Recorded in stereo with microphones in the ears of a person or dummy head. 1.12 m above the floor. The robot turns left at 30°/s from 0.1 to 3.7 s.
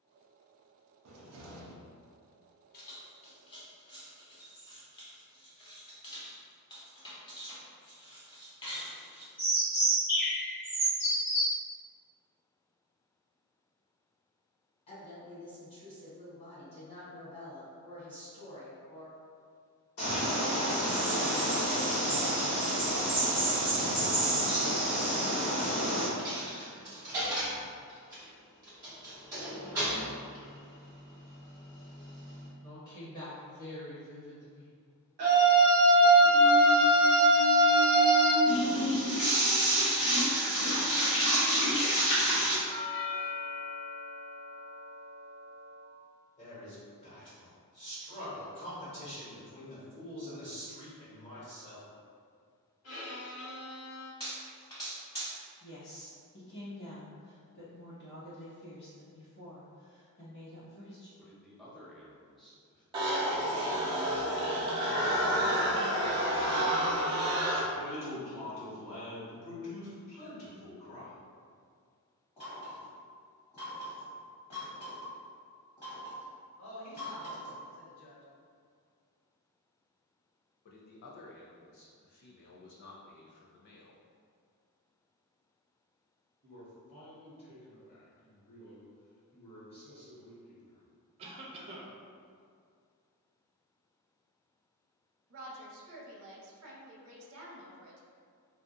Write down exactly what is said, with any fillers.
Evidently, this intrusive little body did not know Bella, or his story, or... It all came back very vivid to me. There is battle, struggle, competition between the fools in the street and myself. Yes, he came down, but more doggedly fierce than before, and made up for his... With the other animals. A little plot of land produced plentiful crop. Oh, he died, said the judge. But in the other animals, the female was not made from the male. You are finally taken aback and realize you were excessively ignorant. Roger's scurvy legs frankly breaks down over it.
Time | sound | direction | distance
1.1 | a cupboard door | 70° right (ahead or behind) | 0.6 m
2.7 | keys jangling | 50° left (ahead or behind) | 0.8 m
9.4 | a bird | 50° left (ahead or behind) | 1.1 m
14.9 | a woman speaking | 30° left (ahead or behind) | 1.8 m
20.0 | a bird | 65° left (ahead or behind) | 1.3 m
26.2 | a dropped coin | 15° right (ahead or behind) | 1.0 m
32.6 | a woman speaking | 20° left (ahead or behind) | 1.3 m
35.2 | a scream | 55° right (ahead or behind) | 1.0 m
38.5 | a running tap | 30° left (ahead or behind) | 0.6 m
42.7 | a doorbell | 5° right (ahead or behind) | 1.1 m
46.4 | a man speaking | 25° left (ahead or behind) | 1.5 m
52.8 | a violin | 70° left (ahead or behind) | 1.1 m
54.2 | a pop | 25° left (ahead or behind) | 1.6 m
55.6 | a woman speaking | 65° left (ahead or behind) | 1.3 m
61.2 | a man speaking | centre (ahead or behind) | 0.6 m
62.9 | a zipper | 25° right (ahead or behind) | 0.5 m
67.7 | a man speaking | 60° left (ahead or behind) | 1.4 m
72.4 | knocking | 30° left (ahead or behind) | 1.6 m
76.6 | a man speaking | 70° left (ahead or behind) | 1.5 m
80.7 | a man speaking | 55° left (ahead or behind) | 0.5 m
86.4 | a man speaking | 20° left (ahead or behind) | 1.6 m
91.2 | a cough | 35° right (ahead or behind) | 0.6 m
95.3 | a woman speaking | 80° right | 0.8 m